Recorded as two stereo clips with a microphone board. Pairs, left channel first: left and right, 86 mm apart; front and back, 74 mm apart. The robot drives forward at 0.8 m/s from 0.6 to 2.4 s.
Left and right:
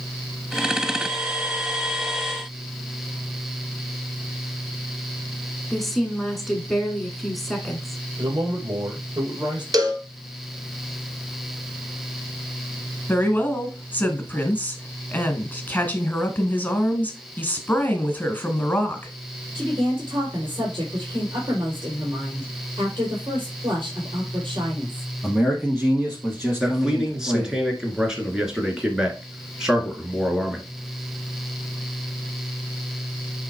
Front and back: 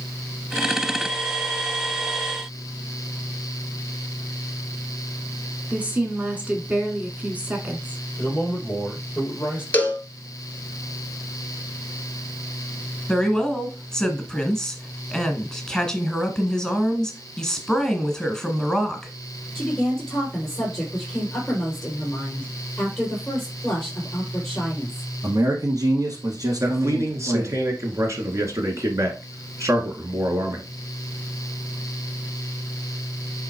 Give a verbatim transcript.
This scene lasted barely a few seconds. In a moment more, it would rise. Very well, said the prince, and, catching her up in his arms, he sprang with her from the rock. She began to talk on the subject which came uppermost in her mind, after the first flush of awkward shyness. American genius was just... That fleeting satanic impression of yesterday came back, sharper and more alarming.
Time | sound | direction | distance
5.7 | a woman speaking | straight behind | 1.7 m
8.2 | a man speaking | 60° right | 3.5 m
9.7 | a cowbell | 60° right | 1.5 m
13.1 | a woman speaking | 70° left | 1.3 m
19.6 | a woman speaking | 75° right | 4 m
25.2 | a man speaking | 170° right | 2.0 m
26.6 | a man speaking | 170° right | 2 m